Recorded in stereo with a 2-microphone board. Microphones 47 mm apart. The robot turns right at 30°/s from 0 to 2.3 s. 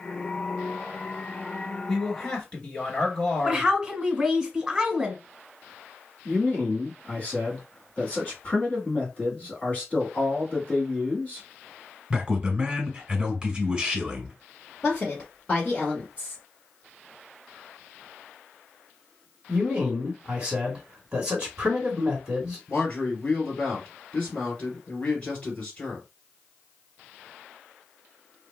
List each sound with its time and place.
1.9 s a man speaking: 10° left (ahead or behind), 2 m; by 3.8 s 20° left (ahead or behind), 2 m
3.5 s a woman speaking: 15° right (ahead or behind), 1.2 m
6.2 s a man speaking: 30° left (ahead or behind), 2 m
12.1 s a man speaking: 20° right (ahead or behind), 1.1 m
14.8 s a woman speaking: 30° left (ahead or behind), 1.5 m
19.5 s a man speaking: 15° right (ahead or behind), 1.8 m
22.7 s a man speaking: 30° left (ahead or behind), 2 m